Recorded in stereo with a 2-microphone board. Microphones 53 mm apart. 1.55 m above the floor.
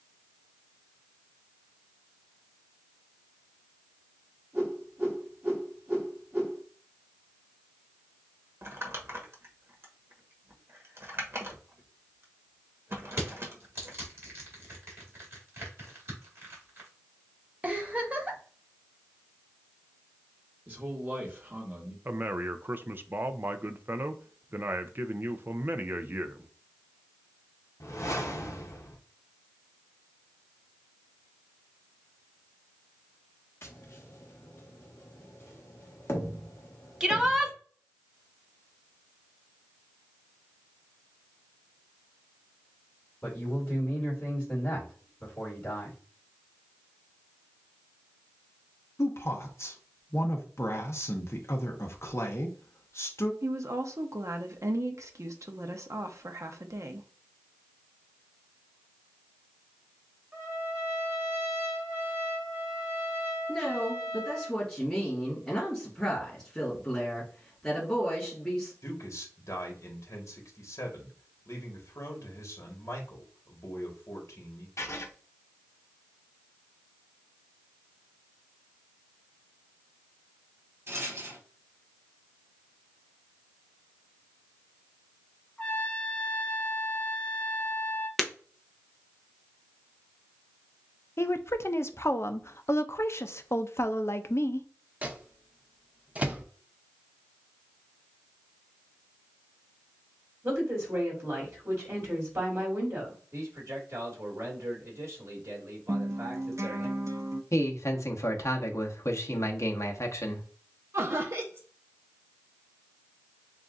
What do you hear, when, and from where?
4.5 s a whoosh: 45° right (ahead or behind), 3 m
8.6 s crumpling: 50° right (ahead or behind), 1.2 m
13.1 s crushing: 45° right (ahead or behind), 2.5 m
17.6 s a giggle: 25° right (ahead or behind), 1.1 m
20.7 s a man speaking: 30° right (ahead or behind), 1.5 m
22.1 s a man speaking: 40° right (ahead or behind), 0.5 m
27.8 s a whoosh: 70° left (ahead or behind), 1.0 m
33.6 s tapping: 50° left (ahead or behind), 1.4 m
37.0 s a shout: 15° right (ahead or behind), 1.6 m
43.2 s a man speaking: 25° left (ahead or behind), 2.5 m
49.0 s a woman speaking: 55° left (ahead or behind), 0.8 m
53.4 s a woman speaking: 70° right (ahead or behind), 0.8 m
60.3 s a trumpet: 45° right (ahead or behind), 2.0 m
63.5 s a woman speaking: 15° left (ahead or behind), 2 m
68.8 s a man speaking: 65° left (ahead or behind), 1.8 m
74.8 s writing: 65° left (ahead or behind), 1.0 m
80.9 s a rattle: 45° right (ahead or behind), 1.6 m
85.6 s a trumpet: 20° left (ahead or behind), 1.2 m
88.2 s breaking glass: 5° left (ahead or behind), 0.8 m
91.2 s a woman speaking: 55° left (ahead or behind), 0.5 m
95.0 s a microwave: 25° right (ahead or behind), 0.7 m
100.4 s a woman speaking: 50° right (ahead or behind), 3.5 m
103.3 s a man speaking: 60° right (ahead or behind), 2 m
105.9 s a guitar: 65° right (ahead or behind), 0.6 m
107.5 s a man speaking: 65° left (ahead or behind), 1.0 m
110.9 s laughter: 65° right (ahead or behind), 0.6 m